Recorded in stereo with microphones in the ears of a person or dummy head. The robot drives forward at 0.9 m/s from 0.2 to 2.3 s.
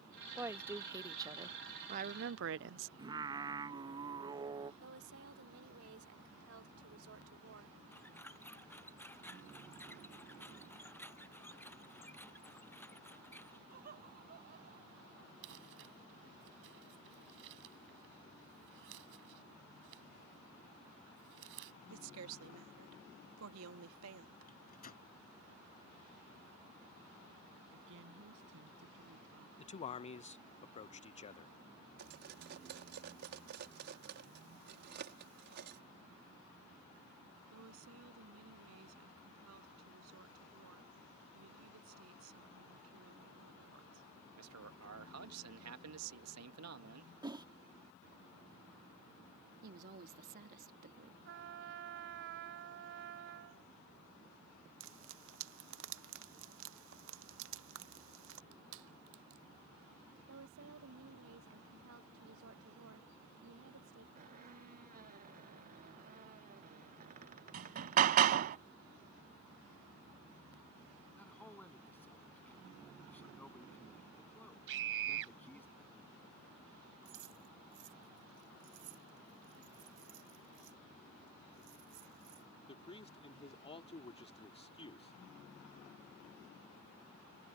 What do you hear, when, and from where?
0.4 s a woman speaking: 15° right (ahead or behind); by 2.9 s 60° right (ahead or behind)
3.0 s singing: 20° right (ahead or behind)
4.8 s a woman speaking: 70° right (ahead or behind)
7.9 s a squeak: 10° left (ahead or behind)
13.7 s laughter: 45° right (ahead or behind)
15.4 s crumpling: 70° right (ahead or behind)
21.9 s a woman speaking: 85° right
24.5 s a microwave: 45° left (ahead or behind)
27.7 s a woman speaking: 70° right (ahead or behind)
29.6 s a man speaking: 35° left (ahead or behind)
32.0 s cutlery clinking: 50° right (ahead or behind)
37.5 s a woman speaking: 85° right
44.4 s a man speaking: 85° right
47.2 s a whoosh: 15° right (ahead or behind)
49.6 s a woman speaking: 50° right (ahead or behind)
51.2 s a trumpet: 55° right (ahead or behind)
54.8 s frying: 60° right (ahead or behind)
58.5 s crushing: 65° right (ahead or behind)
60.3 s a woman speaking: 70° right (ahead or behind)
64.2 s a squeak: 40° right (ahead or behind)
67.5 s hammering: 40° right (ahead or behind)
71.2 s a man speaking: 10° left (ahead or behind)
74.7 s a scream: 70° right (ahead or behind)
77.0 s keys jangling: 55° right (ahead or behind)
82.7 s a man speaking: 30° left (ahead or behind)